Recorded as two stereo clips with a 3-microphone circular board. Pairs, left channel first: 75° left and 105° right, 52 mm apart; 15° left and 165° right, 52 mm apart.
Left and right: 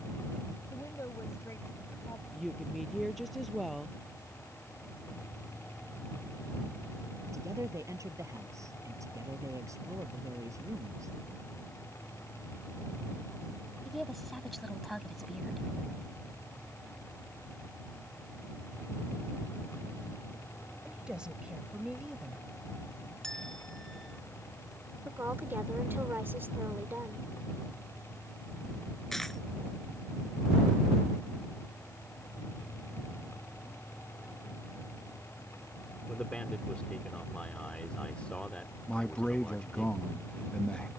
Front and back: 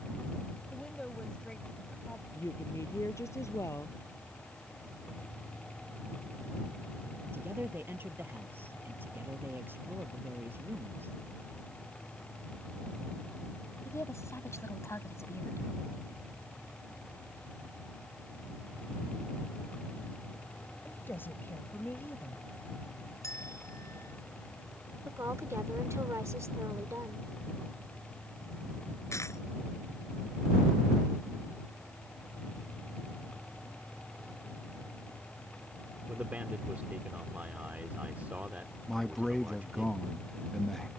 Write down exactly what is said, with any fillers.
The window was draped with a cover. You can meet here just as well. Together they entered the house, and together they explored the various rooms. He gave a savage little tug at his beard. He doesn't care for me either. Cook all together until rice is thoroughly done. When the bandage was taken off my eyes, I saw that my brave are gone, and the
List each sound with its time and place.
0.7 s a woman speaking: 90° left
2.3 s a woman speaking: 15° right
7.3 s a man speaking: 115° right
13.8 s a woman speaking: 15° right
20.9 s a woman speaking: 30° right
23.2 s a bell: 5° right
25.1 s a woman speaking: 145° right
29.1 s a dropped coin: 10° right
36.1 s a man speaking: 140° left
38.9 s a man speaking: 90° left